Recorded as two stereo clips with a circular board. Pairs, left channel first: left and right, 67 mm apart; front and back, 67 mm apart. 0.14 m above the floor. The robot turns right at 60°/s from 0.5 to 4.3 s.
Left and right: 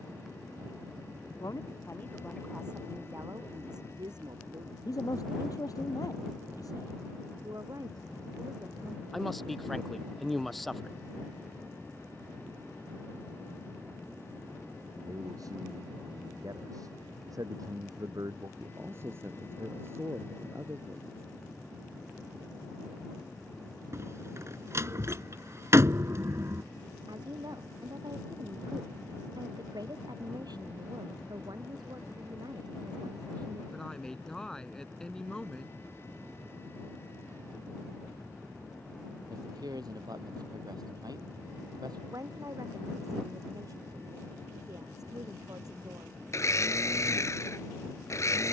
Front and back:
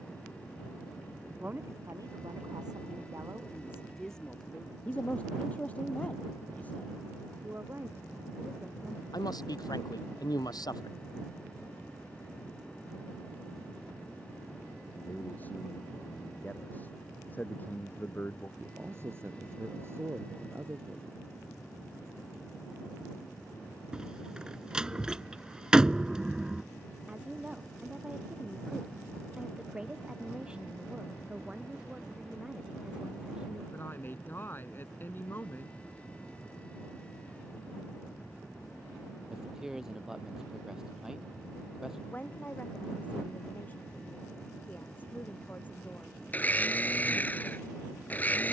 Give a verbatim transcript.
Won't it be funny to run across something yellow in this dismal blue? He's a most interesting man, he said. You are right. It is very funny. I must speak frankly, and you must suffer. They will soon get us, said the king to the bird, while he also sent the turtle soaring with another bird. As you know, and as I have given you proof, I have the greatest admiration in the world for one whose work for humanity has been continued. But I may die at any moment. As the period in the button progressed at night, when can I reckon to see the information? He asked, moving towards the door.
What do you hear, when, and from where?
1.4 s a woman speaking: 115° left; by 4.8 s 70° right
4.8 s a man speaking: 65° left
7.4 s a woman speaking: 125° right
9.1 s a man speaking: straight ahead
15.0 s a man speaking: 65° right
18.6 s a man speaking: 135° right
23.9 s a door slam: 105° right
27.1 s a woman speaking: 105° right
33.7 s a woman speaking: 15° left
39.3 s a man speaking: 100° right
42.1 s a woman speaking: 65° right
46.3 s a blender: 60° left